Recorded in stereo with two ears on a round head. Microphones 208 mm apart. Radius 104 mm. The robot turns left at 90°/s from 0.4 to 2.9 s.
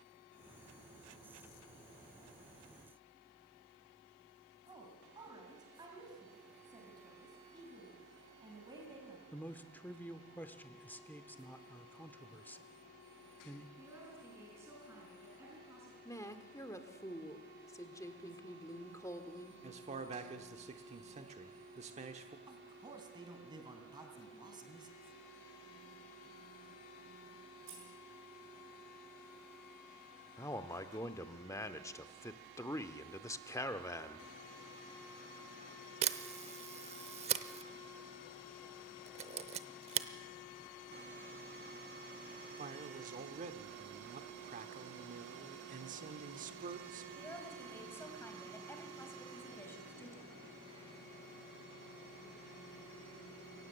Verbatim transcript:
The most trivial question escapes not our controversy. And Mac, you're a fool, said J P P Bloom coldly. As far back as the sixteenth century, the Spanish... Fo- of course they don't live on pods and blossoms. How am I going to manage to fit three into this caravan? Fire was already burning up, crackling, mirroring, and sending spurts. The earth has been made so kindly that every possible consideration is due to it.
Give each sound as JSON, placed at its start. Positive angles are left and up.
{"t": 4.7, "sound": "a woman speaking", "side_deg": -20, "distance_m": 3.0}
{"t": 9.3, "sound": "a man speaking", "side_deg": 10, "distance_m": 0.8}
{"t": 13.8, "sound": "a woman speaking", "side_deg": -10, "distance_m": 4.5}
{"t": 16.1, "sound": "a woman speaking", "side_deg": 15, "distance_m": 1.4}
{"t": 19.6, "sound": "a man speaking", "side_deg": -30, "distance_m": 1.0}
{"t": 22.5, "sound": "a man speaking", "side_deg": -20, "distance_m": 3.0}
{"t": 27.7, "sound": "scissors", "side_deg": -65, "distance_m": 8.5}
{"t": 30.4, "sound": "a man speaking", "side_deg": 15, "distance_m": 0.9}
{"t": 36.0, "sound": "a camera shutter", "side_deg": -25, "distance_m": 0.7}
{"t": 42.6, "sound": "a man speaking", "side_deg": -35, "distance_m": 1.1}
{"t": 47.1, "sound": "a woman speaking", "side_deg": 10, "distance_m": 3.0}